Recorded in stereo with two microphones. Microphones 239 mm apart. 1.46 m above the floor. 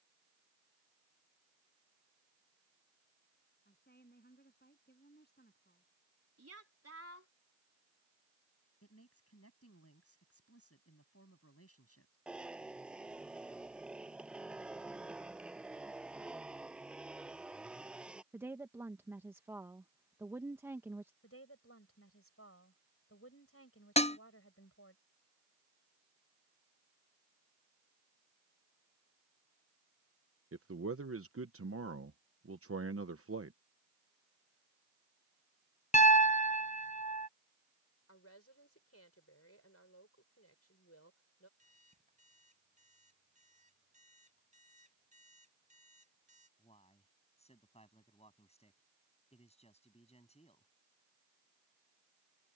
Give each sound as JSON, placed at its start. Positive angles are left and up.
{"t": 3.6, "sound": "a woman speaking", "side_deg": 45}
{"t": 6.4, "sound": "a woman speaking", "side_deg": -85}
{"t": 8.8, "sound": "a man speaking", "side_deg": 80}
{"t": 12.3, "sound": "a zipper", "side_deg": -5}
{"t": 18.3, "sound": "a woman speaking", "side_deg": -10}
{"t": 21.2, "sound": "a woman speaking", "side_deg": 70}
{"t": 24.0, "sound": "dishes clattering", "side_deg": 25}
{"t": 30.5, "sound": "a man speaking", "side_deg": -70}
{"t": 35.9, "sound": "a piano", "side_deg": 30}
{"t": 38.1, "sound": "a woman speaking", "side_deg": 90}
{"t": 41.6, "sound": "an alarm clock", "side_deg": -30}
{"t": 46.6, "sound": "a man speaking", "side_deg": 25}